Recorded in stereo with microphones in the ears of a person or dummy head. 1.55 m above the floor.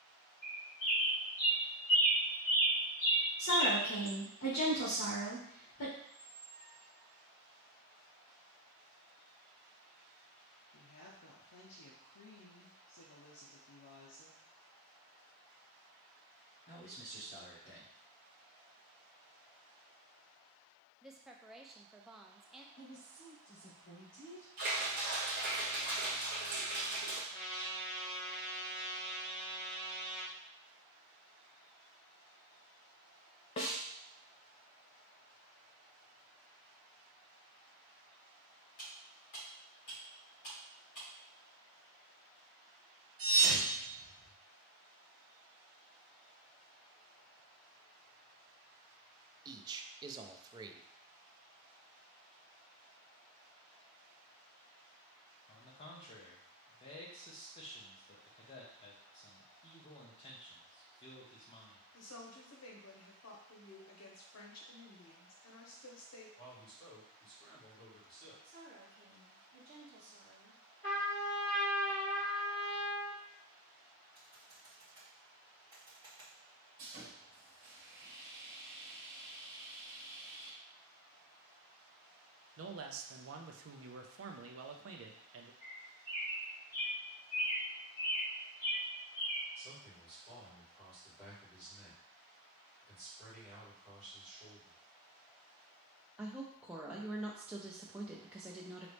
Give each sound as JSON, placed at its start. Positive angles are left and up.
{"t": 0.4, "sound": "a bird", "side_deg": 10, "distance_m": 0.7}
{"t": 3.4, "sound": "a woman speaking", "side_deg": 55, "distance_m": 1.7}
{"t": 6.0, "sound": "a squeak", "side_deg": 25, "distance_m": 2.5}
{"t": 10.7, "sound": "a woman speaking", "side_deg": 80, "distance_m": 0.7}
{"t": 16.7, "sound": "a man speaking", "side_deg": 45, "distance_m": 1.6}
{"t": 21.0, "sound": "a woman speaking", "side_deg": 0, "distance_m": 0.5}
{"t": 22.8, "sound": "a woman speaking", "side_deg": 60, "distance_m": 1.4}
{"t": 24.6, "sound": "a splash", "side_deg": -40, "distance_m": 1.2}
{"t": 27.3, "sound": "a trumpet", "side_deg": 25, "distance_m": 1.8}
{"t": 33.6, "sound": "a snare drum", "side_deg": 30, "distance_m": 0.6}
{"t": 38.8, "sound": "cutlery clinking", "side_deg": 45, "distance_m": 1.8}
{"t": 43.2, "sound": "a thud", "side_deg": -30, "distance_m": 1.8}
{"t": 49.5, "sound": "a man speaking", "side_deg": -25, "distance_m": 0.5}
{"t": 55.5, "sound": "a man speaking", "side_deg": 25, "distance_m": 0.9}
{"t": 61.9, "sound": "a woman speaking", "side_deg": 80, "distance_m": 1.1}
{"t": 66.4, "sound": "a man speaking", "side_deg": 5, "distance_m": 2.5}
{"t": 68.4, "sound": "a woman speaking", "side_deg": -45, "distance_m": 1.3}
{"t": 70.8, "sound": "a trumpet", "side_deg": 10, "distance_m": 1.8}
{"t": 74.2, "sound": "typing on a keyboard", "side_deg": -20, "distance_m": 1.6}
{"t": 76.8, "sound": "sawing", "side_deg": -55, "distance_m": 1.4}
{"t": 82.6, "sound": "a man speaking", "side_deg": -70, "distance_m": 0.6}
{"t": 85.6, "sound": "a bird", "side_deg": 50, "distance_m": 2.0}
{"t": 89.5, "sound": "a man speaking", "side_deg": 10, "distance_m": 2.5}
{"t": 96.2, "sound": "a woman speaking", "side_deg": -5, "distance_m": 0.5}